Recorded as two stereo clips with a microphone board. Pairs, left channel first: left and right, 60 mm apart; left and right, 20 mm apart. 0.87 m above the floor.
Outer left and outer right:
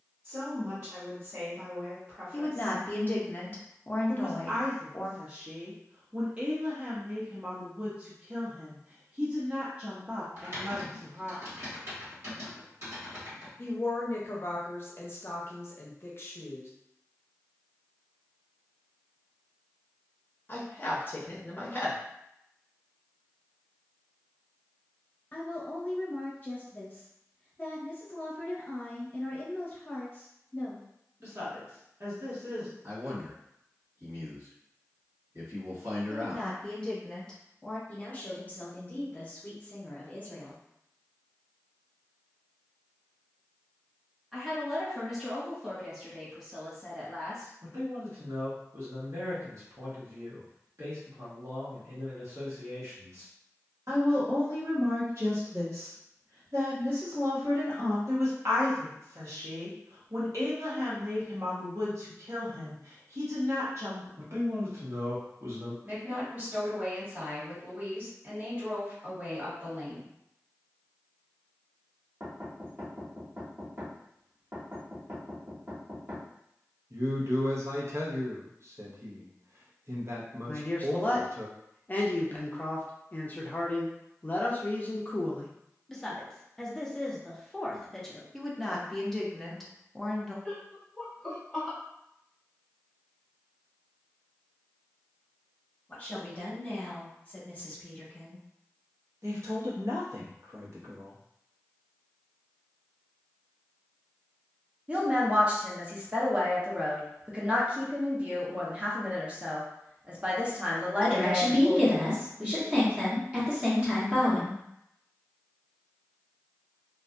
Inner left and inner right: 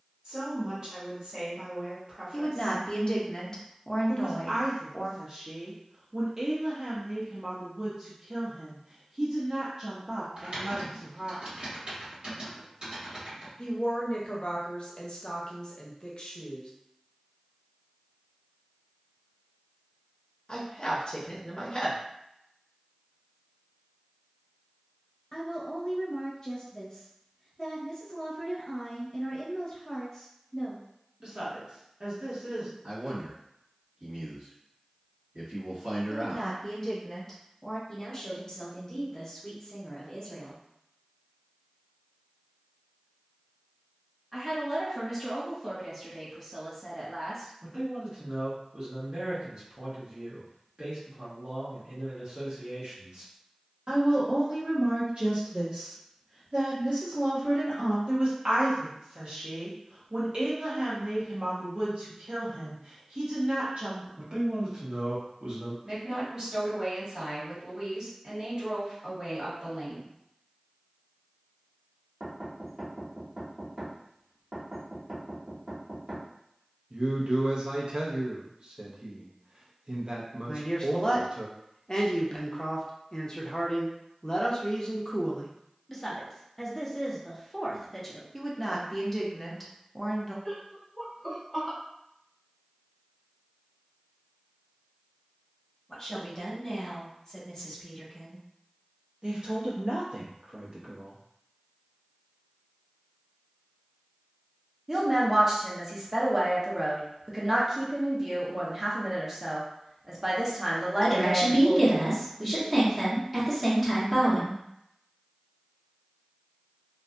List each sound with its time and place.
0.2 s a woman speaking: 35° right (ahead or behind), 1.1 m
2.3 s a woman speaking: 40° left (ahead or behind), 0.6 m
4.1 s a woman speaking: 25° right (ahead or behind), 0.6 m
10.4 s typing on a keyboard: 55° right (ahead or behind), 1.4 m
13.6 s a woman speaking: 45° left (ahead or behind), 0.6 m
20.5 s a man speaking: 40° left (ahead or behind), 0.7 m
25.3 s a woman speaking: 30° left (ahead or behind), 0.8 m
31.2 s a woman speaking: 50° right (ahead or behind), 1.3 m
32.8 s a man speaking: 65° right (ahead or behind), 1.7 m
36.1 s a woman speaking: 15° left (ahead or behind), 0.9 m
37.9 s a woman speaking: 30° left (ahead or behind), 0.8 m
44.3 s a woman speaking: 5° right (ahead or behind), 1.3 m
47.6 s a man speaking: 60° right (ahead or behind), 1.1 m
53.9 s a woman speaking: 60° right (ahead or behind), 1.6 m
58.1 s a woman speaking: 60° right (ahead or behind), 1.1 m
64.2 s a man speaking: 50° right (ahead or behind), 1.0 m
65.8 s a woman speaking: 35° right (ahead or behind), 1.3 m
72.2 s knocking: 35° right (ahead or behind), 1.1 m
76.9 s a man speaking: 50° right (ahead or behind), 0.6 m
80.5 s a man speaking: 35° left (ahead or behind), 0.5 m
85.9 s a woman speaking: 10° left (ahead or behind), 0.6 m
88.3 s a woman speaking: centre (ahead or behind), 0.6 m
90.5 s laughter: 5° left (ahead or behind), 0.9 m
95.9 s a woman speaking: 30° left (ahead or behind), 1.0 m
99.2 s a man speaking: 60° right (ahead or behind), 1.0 m
104.9 s a woman speaking: 25° right (ahead or behind), 0.7 m
111.0 s a woman speaking: 20° right (ahead or behind), 0.8 m